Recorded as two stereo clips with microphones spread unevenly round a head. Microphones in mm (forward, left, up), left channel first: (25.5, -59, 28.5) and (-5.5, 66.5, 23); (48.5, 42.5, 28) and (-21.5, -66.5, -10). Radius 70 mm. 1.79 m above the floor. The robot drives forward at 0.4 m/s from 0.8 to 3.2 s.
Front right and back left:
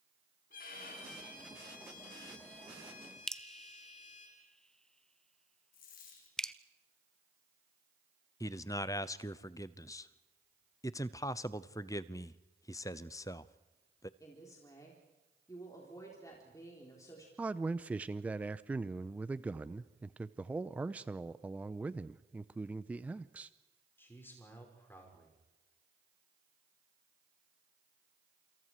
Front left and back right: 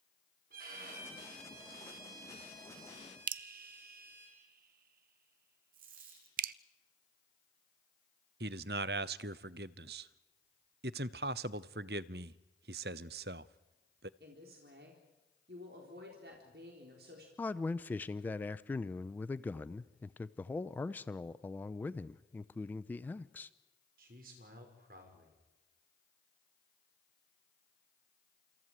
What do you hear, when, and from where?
0.5 s a violin: 105° right, 7 m; by 4.3 s 110° right, 7.5 m
3.3 s dripping: 160° right, 0.5 m
5.7 s a dropped coin: 100° right, 5 m
8.4 s a man speaking: 145° right, 0.8 m
14.2 s a woman speaking: 145° right, 4 m
17.4 s a man speaking: 30° left, 0.8 m
24.0 s a man speaking: 150° right, 6 m